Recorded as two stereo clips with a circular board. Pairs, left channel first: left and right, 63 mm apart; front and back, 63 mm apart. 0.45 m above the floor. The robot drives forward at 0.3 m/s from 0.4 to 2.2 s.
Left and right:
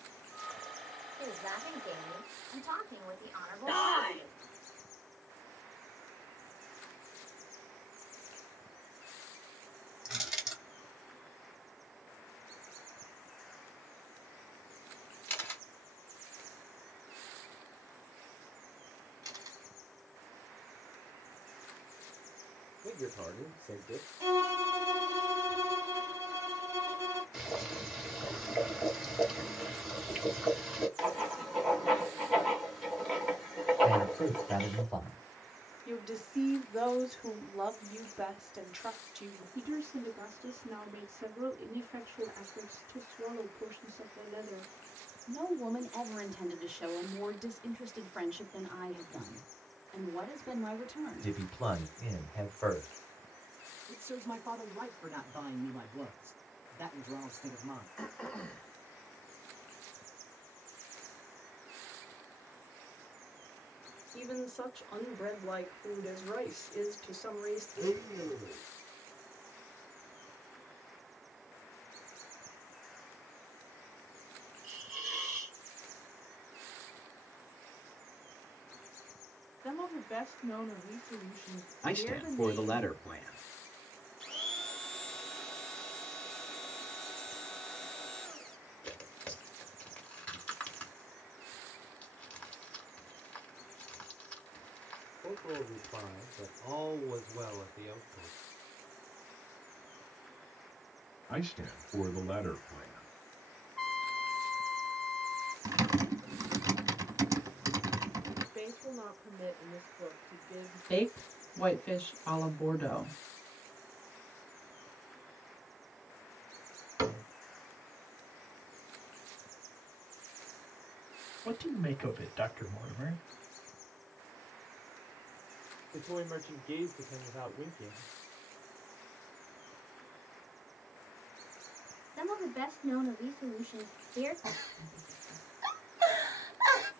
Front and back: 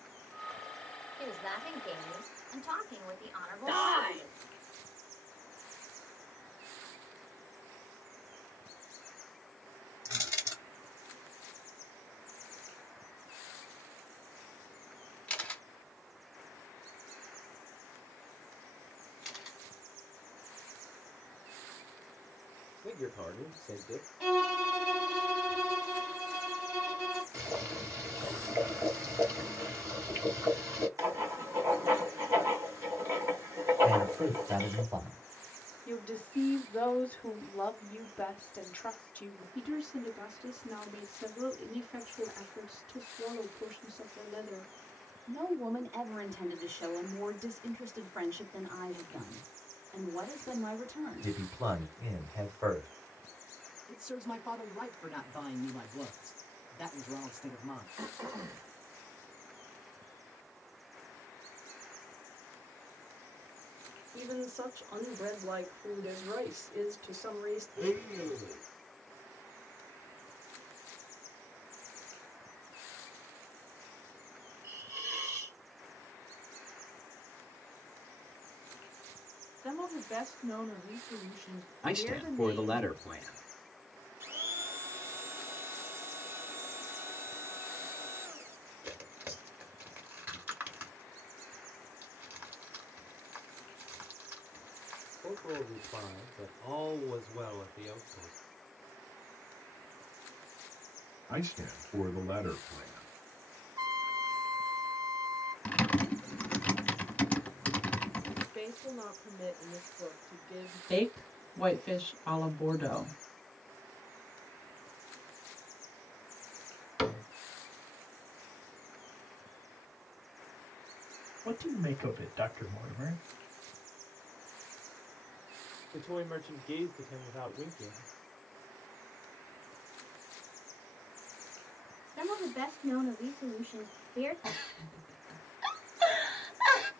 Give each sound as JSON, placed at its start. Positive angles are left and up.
{"t": 1.2, "sound": "a woman speaking", "azimuth_deg": -90, "distance_m": 1.1}
{"t": 3.7, "sound": "a shout", "azimuth_deg": 140, "distance_m": 1.0}
{"t": 10.1, "sound": "crushing", "azimuth_deg": -170, "distance_m": 1.8}
{"t": 15.3, "sound": "a camera shutter", "azimuth_deg": 60, "distance_m": 0.6}
{"t": 19.2, "sound": "a camera shutter", "azimuth_deg": -95, "distance_m": 1.0}
{"t": 22.8, "sound": "a man speaking", "azimuth_deg": -95, "distance_m": 1.5}
{"t": 24.2, "sound": "a violin", "azimuth_deg": -110, "distance_m": 1.4}
{"t": 27.3, "sound": "boiling", "azimuth_deg": -170, "distance_m": 1.9}
{"t": 31.0, "sound": "writing", "azimuth_deg": 180, "distance_m": 1.1}
{"t": 33.8, "sound": "a man speaking", "azimuth_deg": 165, "distance_m": 1.9}
{"t": 35.9, "sound": "a woman speaking", "azimuth_deg": -20, "distance_m": 0.7}
{"t": 39.5, "sound": "a woman speaking", "azimuth_deg": -105, "distance_m": 1.4}
{"t": 45.3, "sound": "a woman speaking", "azimuth_deg": -170, "distance_m": 1.6}
{"t": 51.2, "sound": "a man speaking", "azimuth_deg": 170, "distance_m": 1.7}
{"t": 53.9, "sound": "a man speaking", "azimuth_deg": -105, "distance_m": 1.1}
{"t": 58.0, "sound": "throat clearing", "azimuth_deg": 165, "distance_m": 0.9}
{"t": 64.1, "sound": "a woman speaking", "azimuth_deg": 175, "distance_m": 1.7}
{"t": 67.8, "sound": "a blender", "azimuth_deg": -115, "distance_m": 1.1}
{"t": 74.6, "sound": "a hiss", "azimuth_deg": -165, "distance_m": 1.9}
{"t": 79.6, "sound": "a woman speaking", "azimuth_deg": 100, "distance_m": 1.2}
{"t": 81.8, "sound": "a man speaking", "azimuth_deg": 120, "distance_m": 0.8}
{"t": 84.2, "sound": "a blender", "azimuth_deg": 165, "distance_m": 0.7}
{"t": 88.8, "sound": "tearing paper", "azimuth_deg": 145, "distance_m": 1.0}
{"t": 95.2, "sound": "a man speaking", "azimuth_deg": -105, "distance_m": 1.5}
{"t": 101.3, "sound": "a man speaking", "azimuth_deg": 175, "distance_m": 1.4}
{"t": 103.8, "sound": "a trumpet", "azimuth_deg": 170, "distance_m": 0.6}
{"t": 105.7, "sound": "typing on a keyboard", "azimuth_deg": -70, "distance_m": 0.6}
{"t": 108.5, "sound": "a woman speaking", "azimuth_deg": -110, "distance_m": 0.8}
{"t": 110.9, "sound": "a woman speaking", "azimuth_deg": 65, "distance_m": 1.0}
{"t": 117.0, "sound": "a cupboard door", "azimuth_deg": -95, "distance_m": 1.0}
{"t": 121.4, "sound": "a man speaking", "azimuth_deg": 170, "distance_m": 1.7}
{"t": 125.9, "sound": "a woman speaking", "azimuth_deg": -90, "distance_m": 1.5}
{"t": 132.2, "sound": "a woman speaking", "azimuth_deg": -140, "distance_m": 1.3}
{"t": 134.4, "sound": "a giggle", "azimuth_deg": -105, "distance_m": 1.1}